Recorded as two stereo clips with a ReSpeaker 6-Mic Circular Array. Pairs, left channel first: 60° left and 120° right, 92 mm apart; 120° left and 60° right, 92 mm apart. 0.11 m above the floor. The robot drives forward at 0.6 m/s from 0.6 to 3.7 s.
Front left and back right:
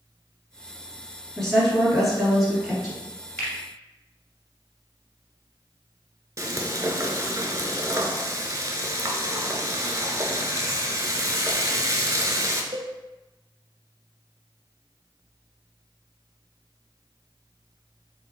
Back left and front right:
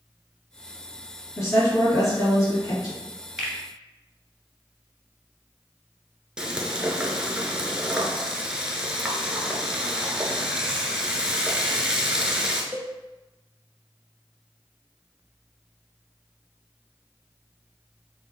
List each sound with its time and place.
1.4 s a woman speaking: 140° left, 1.6 m; by 3.0 s 160° left, 2 m
3.4 s a finger snap: 30° left, 1.7 m; by 3.5 s 35° left, 1.7 m
6.4 s frying: 135° right, 0.6 m
12.7 s a cowbell: 145° right, 0.9 m